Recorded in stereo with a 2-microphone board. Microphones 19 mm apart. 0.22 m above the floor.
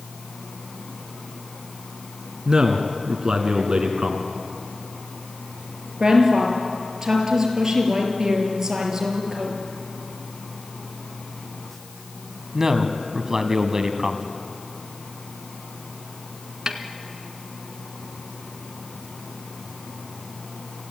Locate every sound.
2.5 s a man speaking: 40° right (ahead or behind), 2 m
6.0 s a woman speaking: 30° right (ahead or behind), 5 m
12.5 s a man speaking: 30° right (ahead or behind), 1.8 m
16.7 s a snare drum: 40° right (ahead or behind), 1.5 m